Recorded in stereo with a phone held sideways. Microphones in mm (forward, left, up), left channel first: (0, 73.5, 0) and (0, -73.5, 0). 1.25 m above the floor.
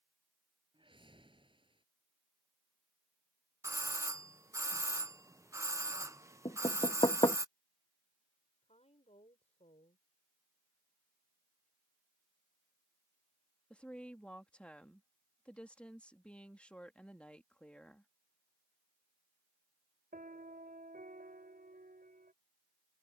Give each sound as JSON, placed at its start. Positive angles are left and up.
{"t": 0.7, "sound": "a whoosh", "side_deg": -35}
{"t": 3.6, "sound": "a doorbell", "side_deg": -20}
{"t": 6.5, "sound": "knocking", "side_deg": 35}
{"t": 8.6, "sound": "a woman speaking", "side_deg": 45}
{"t": 13.7, "sound": "a woman speaking", "side_deg": 10}
{"t": 20.1, "sound": "a piano", "side_deg": -80}